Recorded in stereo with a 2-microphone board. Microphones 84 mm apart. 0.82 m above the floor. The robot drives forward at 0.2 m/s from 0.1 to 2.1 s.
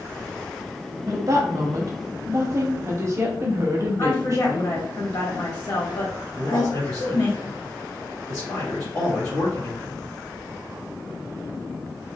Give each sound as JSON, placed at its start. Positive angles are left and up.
{"t": 1.1, "sound": "a woman speaking", "side_deg": -45, "distance_m": 0.7}
{"t": 4.0, "sound": "a woman speaking", "side_deg": 50, "distance_m": 0.9}
{"t": 6.4, "sound": "a man speaking", "side_deg": 30, "distance_m": 1.5}